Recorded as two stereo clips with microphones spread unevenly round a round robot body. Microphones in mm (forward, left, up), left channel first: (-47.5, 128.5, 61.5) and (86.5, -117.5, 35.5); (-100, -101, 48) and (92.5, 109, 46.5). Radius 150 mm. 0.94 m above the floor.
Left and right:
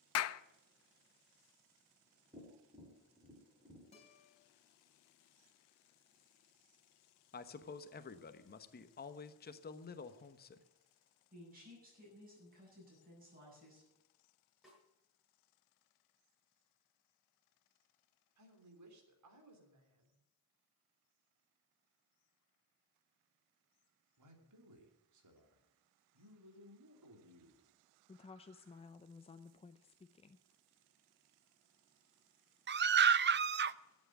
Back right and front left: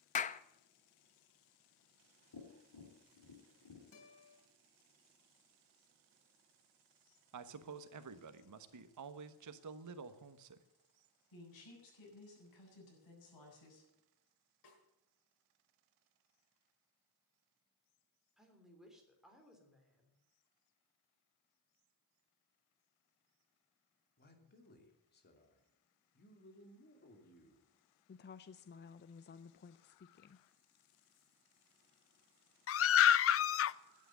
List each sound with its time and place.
0.1 s a clap: 160° left, 0.5 m
2.3 s tapping: 135° right, 3.5 m
3.9 s a guitar: 170° right, 3.5 m
7.3 s a man speaking: 60° left, 1.2 m
11.3 s a woman speaking: 125° right, 8 m
14.6 s a snare drum: 150° right, 6.5 m
18.4 s a woman speaking: 40° right, 3.5 m
24.2 s a man speaking: 75° right, 3 m
28.1 s a woman speaking: 175° right, 0.6 m
32.7 s a scream: 100° right, 0.6 m